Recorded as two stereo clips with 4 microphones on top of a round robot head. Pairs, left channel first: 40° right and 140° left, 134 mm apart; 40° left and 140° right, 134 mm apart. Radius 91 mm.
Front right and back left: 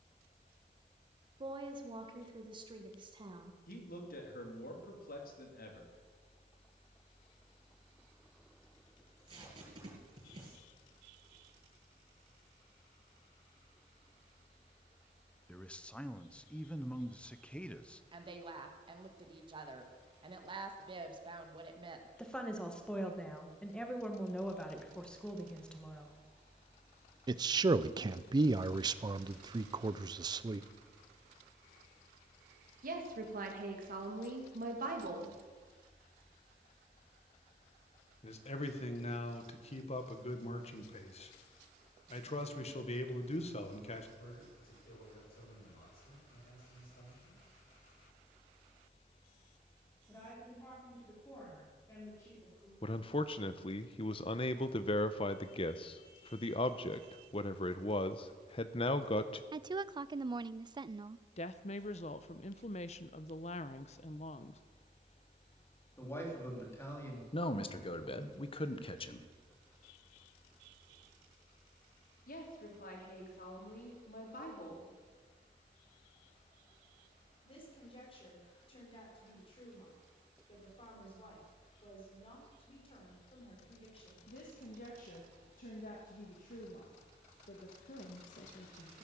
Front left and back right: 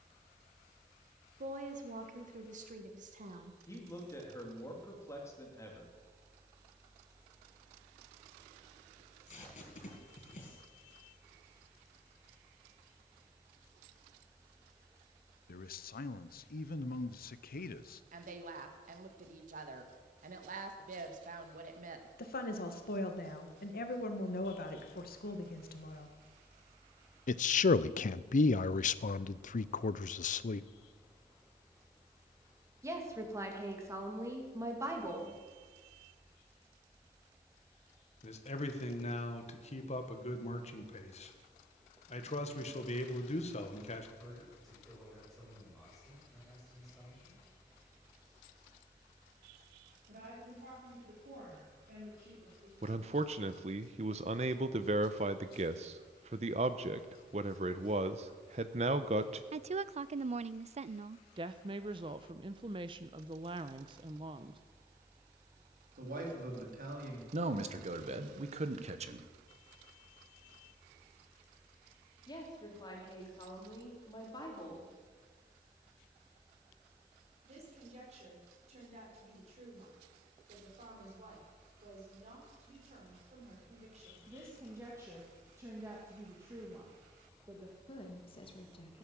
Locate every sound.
1.4 s a woman speaking: 165° right, 1.6 m
3.7 s a man speaking: 30° right, 3 m
9.0 s tape being pulled: 80° left, 5 m
15.5 s a man speaking: 40° left, 0.7 m
18.1 s a woman speaking: 165° right, 1.5 m
22.2 s a woman speaking: 40° left, 1.6 m
27.3 s a man speaking: 75° left, 0.5 m
32.8 s a woman speaking: 155° left, 2.5 m
38.2 s a man speaking: straight ahead, 1.5 m
44.2 s a man speaking: 45° right, 9 m
50.1 s a woman speaking: 115° right, 4.5 m
52.8 s a man speaking: 95° right, 0.7 m
59.5 s a woman speaking: 170° right, 0.5 m
61.4 s a woman speaking: 80° right, 0.6 m
66.0 s a man speaking: 115° right, 4 m
67.3 s a man speaking: 95° right, 1.1 m
72.3 s a woman speaking: 20° right, 3.5 m
77.4 s a woman speaking: 95° right, 5 m
84.3 s a woman speaking: 65° right, 2 m
87.9 s a woman speaking: 10° right, 2 m